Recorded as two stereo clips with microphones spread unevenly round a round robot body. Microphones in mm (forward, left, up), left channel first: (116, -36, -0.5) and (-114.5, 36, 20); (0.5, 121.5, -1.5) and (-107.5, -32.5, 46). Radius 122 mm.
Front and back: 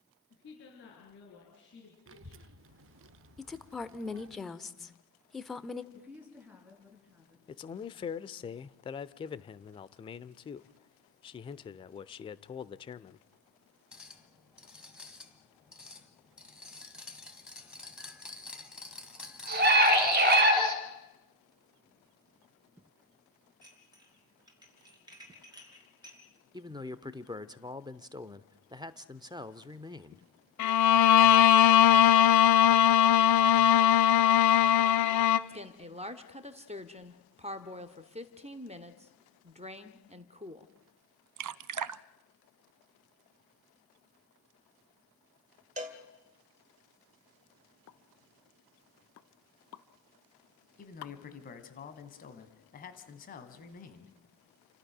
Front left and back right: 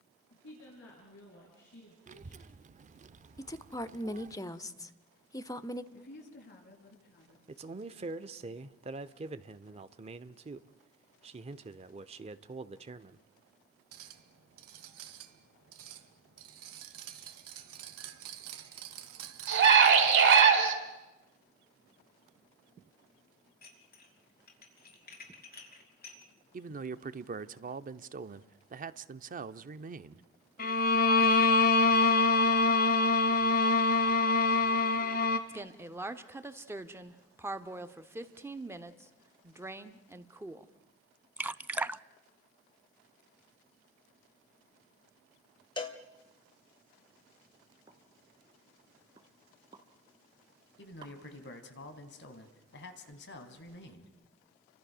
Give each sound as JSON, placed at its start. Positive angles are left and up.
{"t": 0.3, "sound": "a woman speaking", "azimuth_deg": 30, "distance_m": 6.0}
{"t": 2.1, "sound": "a child speaking", "azimuth_deg": 180, "distance_m": 0.6}
{"t": 3.4, "sound": "a woman speaking", "azimuth_deg": 65, "distance_m": 1.0}
{"t": 5.9, "sound": "a woman speaking", "azimuth_deg": 80, "distance_m": 6.0}
{"t": 7.5, "sound": "a man speaking", "azimuth_deg": -65, "distance_m": 0.9}
{"t": 13.9, "sound": "a clink", "azimuth_deg": -110, "distance_m": 1.9}
{"t": 19.5, "sound": "a scream", "azimuth_deg": -145, "distance_m": 4.5}
{"t": 23.6, "sound": "dishes clattering", "azimuth_deg": 90, "distance_m": 4.5}
{"t": 26.5, "sound": "a man speaking", "azimuth_deg": -135, "distance_m": 0.8}
{"t": 30.6, "sound": "a violin", "azimuth_deg": 0, "distance_m": 1.1}
{"t": 35.5, "sound": "a woman speaking", "azimuth_deg": 140, "distance_m": 1.3}
{"t": 41.4, "sound": "dripping", "azimuth_deg": 160, "distance_m": 0.6}
{"t": 45.8, "sound": "a cowbell", "azimuth_deg": 105, "distance_m": 2.5}
{"t": 47.9, "sound": "a pop", "azimuth_deg": -55, "distance_m": 1.0}
{"t": 50.8, "sound": "a man speaking", "azimuth_deg": 40, "distance_m": 3.0}